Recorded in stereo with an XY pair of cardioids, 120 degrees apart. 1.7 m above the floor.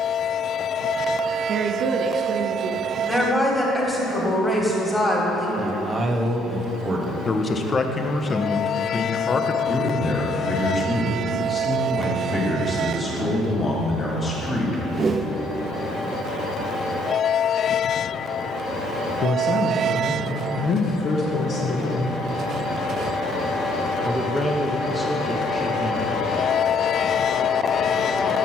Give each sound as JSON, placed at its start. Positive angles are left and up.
{"t": 1.5, "sound": "a woman speaking", "azimuth_deg": -50, "distance_m": 0.6}
{"t": 3.1, "sound": "a woman speaking", "azimuth_deg": 5, "distance_m": 1.6}
{"t": 5.6, "sound": "a man speaking", "azimuth_deg": -30, "distance_m": 1.1}
{"t": 7.2, "sound": "a man speaking", "azimuth_deg": 30, "distance_m": 0.7}
{"t": 9.7, "sound": "a man speaking", "azimuth_deg": 30, "distance_m": 1.6}
{"t": 14.9, "sound": "a whoosh", "azimuth_deg": -35, "distance_m": 0.6}
{"t": 19.2, "sound": "a man speaking", "azimuth_deg": 55, "distance_m": 0.8}
{"t": 24.0, "sound": "a man speaking", "azimuth_deg": 0, "distance_m": 0.6}